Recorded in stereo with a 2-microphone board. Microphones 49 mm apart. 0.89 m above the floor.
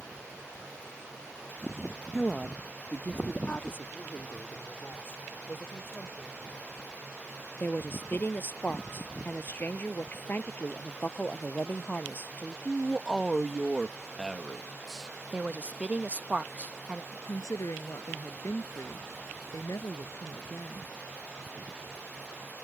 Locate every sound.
2.1 s a woman speaking: centre (ahead or behind); by 6.9 s 50° left (ahead or behind)
7.6 s a woman speaking: 40° left (ahead or behind)
12.7 s a man speaking: centre (ahead or behind)
15.3 s a woman speaking: 30° right (ahead or behind)
17.1 s a woman speaking: 80° left